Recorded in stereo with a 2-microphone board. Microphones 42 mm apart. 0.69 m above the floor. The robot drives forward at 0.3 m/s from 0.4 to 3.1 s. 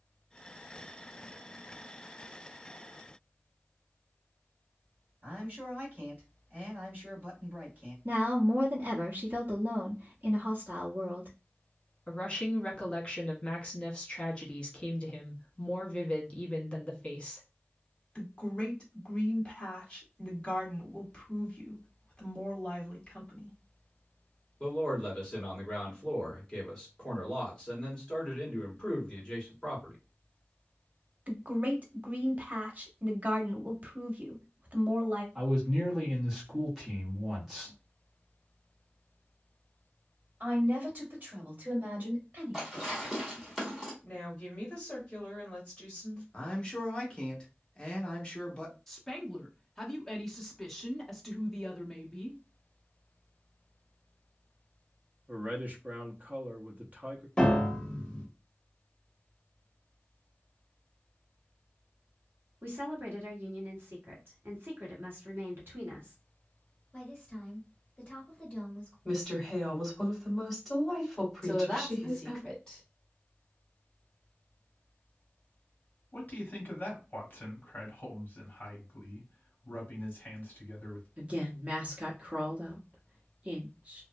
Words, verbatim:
I'm sure I can't, and I'm sure Button Bright can't. Now, more than ever, she felt alone in a hostile world. A rushing recollection of Maxineff's tragedies came to him, more vivid even than the face. The great green patch in the garden will prove you with a more lively company. The Lord let us in on the ground floor, gave us corner lots, and then started in to improve the adjacent property. The great green patch in the garden will prove you with a more lively... I was nearly in the school team once. I never took the trouble to imagine anything. Now give me the circular and let's do some... I'm sure I can't, and I'm sure but... Spangler, have you any suspicion as to who the other may be? A reddish-brown color with the tiger... We celebrated our union in secret, and secret it must remain between us. By this time, the top of the dome was... Mister Hale was one of the most delightful creatures. So that's she the secret. What do you think of that, Watson? Cried Holmes in high glee, rubbing his hands together with... Again, Mascot crawled out, inch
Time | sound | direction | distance
5.2 | a man speaking | 35° right (ahead or behind) | 1.5 m
8.1 | a woman speaking | 45° right (ahead or behind) | 0.8 m
12.1 | a woman speaking | 30° left (ahead or behind) | 1.0 m
18.1 | a woman speaking | 20° left (ahead or behind) | 1.5 m
24.6 | a man speaking | 15° left (ahead or behind) | 1.6 m
31.3 | a woman speaking | 40° right (ahead or behind) | 0.8 m
35.4 | a man speaking | 10° right (ahead or behind) | 1.1 m
40.4 | a woman speaking | 40° right (ahead or behind) | 1.5 m
42.5 | dishes clattering | 5° right (ahead or behind) | 1.5 m
44.0 | a woman speaking | 20° left (ahead or behind) | 1.6 m
46.3 | a man speaking | 20° left (ahead or behind) | 1.1 m
48.9 | a woman speaking | 5° left (ahead or behind) | 0.9 m
55.3 | a man speaking | 40° right (ahead or behind) | 0.7 m
57.4 | a piano | 20° left (ahead or behind) | 0.9 m
62.6 | a woman speaking | 55° right (ahead or behind) | 1.4 m
66.9 | a woman speaking | 25° left (ahead or behind) | 1.6 m
69.0 | a woman speaking | 10° left (ahead or behind) | 1.8 m
71.4 | a woman speaking | 15° left (ahead or behind) | 1.7 m
76.1 | a man speaking | 45° left (ahead or behind) | 1.5 m
81.2 | a woman speaking | 30° right (ahead or behind) | 1.0 m